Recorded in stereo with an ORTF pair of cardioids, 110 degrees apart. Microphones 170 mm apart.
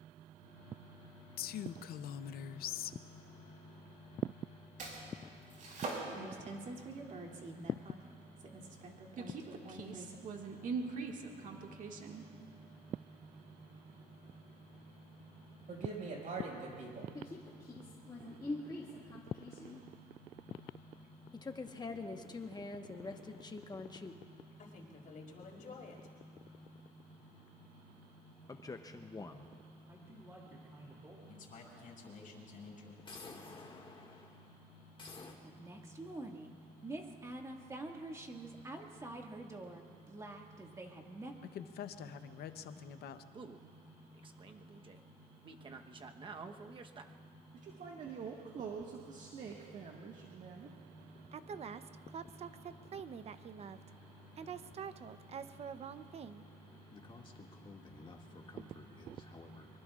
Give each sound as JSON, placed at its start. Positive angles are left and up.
{"t": 1.4, "sound": "a woman speaking", "azimuth_deg": 65, "distance_m": 0.7}
{"t": 4.8, "sound": "chopping", "azimuth_deg": -50, "distance_m": 6.0}
{"t": 6.1, "sound": "a woman speaking", "azimuth_deg": -40, "distance_m": 3.0}
{"t": 9.2, "sound": "a woman speaking", "azimuth_deg": -50, "distance_m": 1.9}
{"t": 15.7, "sound": "a man speaking", "azimuth_deg": -50, "distance_m": 6.0}
{"t": 17.1, "sound": "a woman speaking", "azimuth_deg": 25, "distance_m": 2.5}
{"t": 21.3, "sound": "a woman speaking", "azimuth_deg": 25, "distance_m": 1.2}
{"t": 24.6, "sound": "a woman speaking", "azimuth_deg": 50, "distance_m": 5.0}
{"t": 28.5, "sound": "a man speaking", "azimuth_deg": 20, "distance_m": 0.7}
{"t": 29.9, "sound": "a man speaking", "azimuth_deg": -15, "distance_m": 3.0}
{"t": 31.3, "sound": "a man speaking", "azimuth_deg": 50, "distance_m": 6.0}
{"t": 33.0, "sound": "an explosion", "azimuth_deg": 30, "distance_m": 2.0}
{"t": 35.4, "sound": "a woman speaking", "azimuth_deg": -15, "distance_m": 2.0}
{"t": 41.4, "sound": "a woman speaking", "azimuth_deg": 70, "distance_m": 0.9}
{"t": 43.3, "sound": "a man speaking", "azimuth_deg": -30, "distance_m": 1.1}
{"t": 47.5, "sound": "a man speaking", "azimuth_deg": -50, "distance_m": 1.7}
{"t": 51.3, "sound": "a woman speaking", "azimuth_deg": -40, "distance_m": 0.8}
{"t": 56.9, "sound": "a man speaking", "azimuth_deg": 30, "distance_m": 2.0}